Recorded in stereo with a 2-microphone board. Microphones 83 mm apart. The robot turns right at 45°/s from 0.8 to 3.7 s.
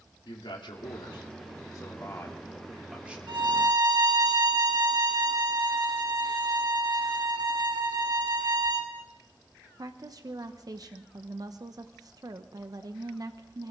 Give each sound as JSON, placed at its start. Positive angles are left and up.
{"t": 0.2, "sound": "a man speaking", "azimuth_deg": 95, "distance_m": 3.0}
{"t": 3.3, "sound": "a violin", "side_deg": -70, "distance_m": 3.0}
{"t": 9.8, "sound": "a woman speaking", "side_deg": -50, "distance_m": 0.9}